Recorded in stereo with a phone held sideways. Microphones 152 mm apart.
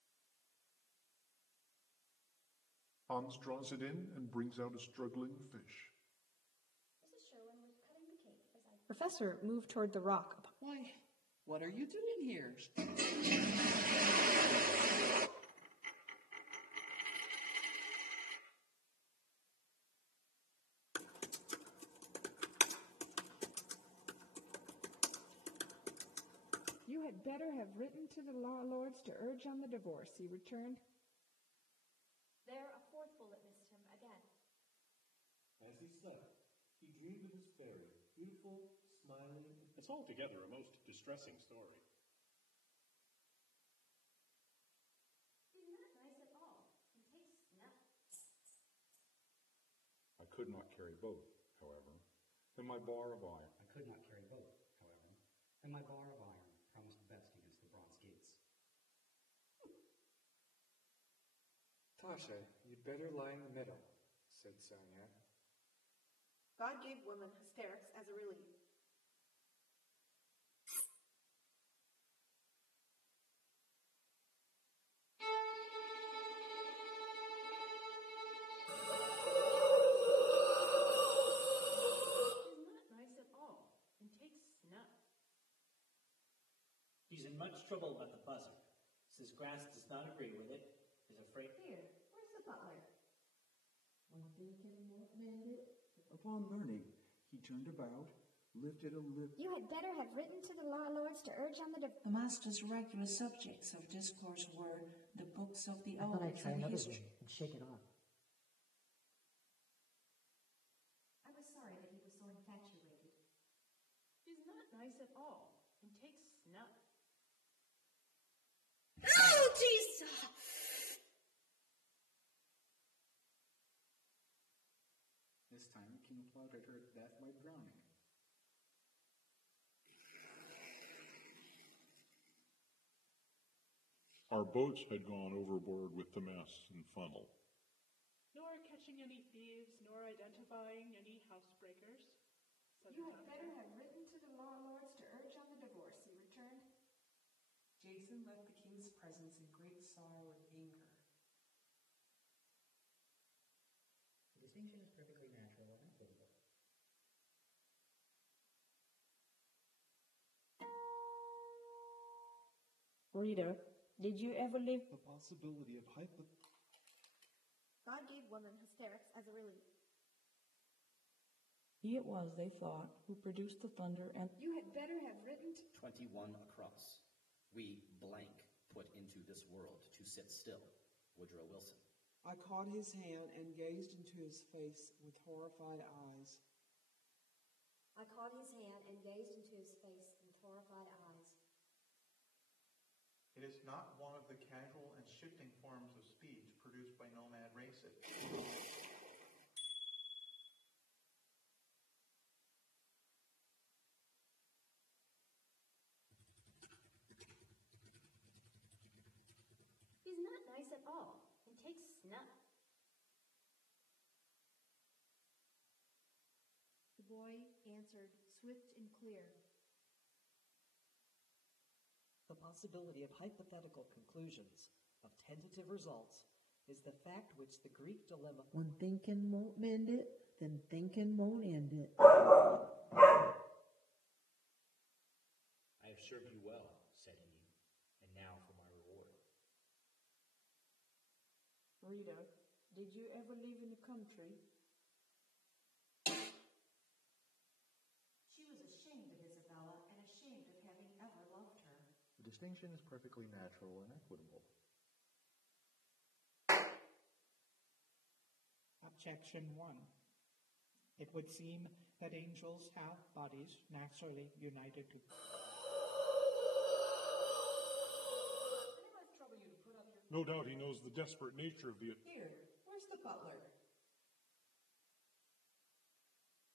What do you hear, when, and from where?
3.1 s a man speaking: 5° left (ahead or behind), 1.9 m
7.0 s a woman speaking: 25° right (ahead or behind), 4 m
8.9 s a woman speaking: 35° right (ahead or behind), 0.8 m
10.6 s a woman speaking: 70° right (ahead or behind), 1.3 m
12.8 s a toilet flushing: 70° right (ahead or behind), 0.6 m
15.4 s a dropped coin: 60° right (ahead or behind), 1.3 m
20.9 s typing on a keyboard: 45° left (ahead or behind), 0.9 m
26.9 s a woman speaking: 50° left (ahead or behind), 0.5 m
32.5 s a woman speaking: 5° right (ahead or behind), 4 m
35.6 s a man speaking: 45° right (ahead or behind), 2.5 m
39.8 s a man speaking: 65° right (ahead or behind), 1.6 m
45.5 s a woman speaking: 15° left (ahead or behind), 8 m
48.1 s a dropped coin: 15° left (ahead or behind), 10 m
50.2 s a man speaking: 50° left (ahead or behind), 1.1 m
53.6 s a man speaking: 80° right, 3 m
59.6 s a cat meowing: 50° right (ahead or behind), 2 m
62.0 s a man speaking: 75° left (ahead or behind), 2.5 m
66.6 s a woman speaking: 45° left (ahead or behind), 3 m
70.7 s cutlery clinking: 55° left (ahead or behind), 0.8 m
75.2 s a violin: 5° right (ahead or behind), 8 m
78.7 s a hiss: 20° left (ahead or behind), 4 m
82.4 s a woman speaking: 15° right (ahead or behind), 4.5 m
87.1 s a man speaking: 25° right (ahead or behind), 5.5 m
91.6 s a woman speaking: 5° right (ahead or behind), 5.5 m
94.1 s a woman speaking: 30° right (ahead or behind), 7.5 m
96.1 s a woman speaking: 70° left (ahead or behind), 1.6 m
99.4 s a woman speaking: 30° right (ahead or behind), 1.3 m
102.0 s a woman speaking: 75° right (ahead or behind), 2 m
106.0 s a man speaking: 20° left (ahead or behind), 1.1 m
111.2 s a woman speaking: 5° left (ahead or behind), 6.5 m
114.3 s a woman speaking: 5° right (ahead or behind), 4.5 m
119.0 s a shout: 75° left (ahead or behind), 1.5 m
125.5 s a man speaking: 70° left (ahead or behind), 2.5 m
129.8 s tearing paper: 70° right (ahead or behind), 7.5 m
134.3 s a man speaking: 50° left (ahead or behind), 0.7 m
138.3 s a woman speaking: 50° left (ahead or behind), 2.5 m
142.9 s a woman speaking: 15° right (ahead or behind), 7.5 m
147.8 s a woman speaking: 5° right (ahead or behind), 7.5 m
154.3 s a man speaking: 80° right, 5 m
160.6 s a guitar: 35° right (ahead or behind), 0.9 m
163.1 s a woman speaking: 45° left (ahead or behind), 0.9 m
164.9 s a man speaking: 50° right (ahead or behind), 1.0 m
166.4 s crushing: 30° right (ahead or behind), 3.5 m
167.9 s a woman speaking: 30° right (ahead or behind), 1.7 m
171.8 s a woman speaking: 45° right (ahead or behind), 1.0 m
174.4 s a woman speaking: 70° right (ahead or behind), 2 m
175.7 s a man speaking: 70° left (ahead or behind), 2 m
182.2 s a woman speaking: 55° right (ahead or behind), 1.1 m
188.0 s a woman speaking: 30° right (ahead or behind), 4.5 m
193.3 s a man speaking: centre (ahead or behind), 6 m
198.0 s a splash: 65° right (ahead or behind), 2.5 m
199.6 s a bicycle bell: 25° left (ahead or behind), 8 m
206.1 s typing on a keyboard: 50° right (ahead or behind), 9 m
210.1 s a woman speaking: 15° right (ahead or behind), 3.5 m
217.0 s a woman speaking: 60° left (ahead or behind), 1.7 m
222.3 s a man speaking: 40° left (ahead or behind), 1.1 m
228.5 s a woman speaking: 60° right (ahead or behind), 0.6 m
232.0 s a shout: 15° left (ahead or behind), 0.7 m
235.8 s a man speaking: 80° left, 3.5 m
241.8 s a woman speaking: 30° right (ahead or behind), 2.0 m
246.1 s a snare drum: 75° left (ahead or behind), 1.9 m
248.3 s a woman speaking: 15° left (ahead or behind), 7.5 m
252.2 s a man speaking: 25° left (ahead or behind), 1.4 m
256.5 s a clap: 20° right (ahead or behind), 0.6 m
258.8 s a man speaking: 50° right (ahead or behind), 1.1 m
265.1 s a hiss: centre (ahead or behind), 8.5 m
268.8 s a man speaking: 10° right (ahead or behind), 6.5 m
270.1 s a man speaking: 35° left (ahead or behind), 0.8 m
272.1 s a woman speaking: 35° right (ahead or behind), 5.5 m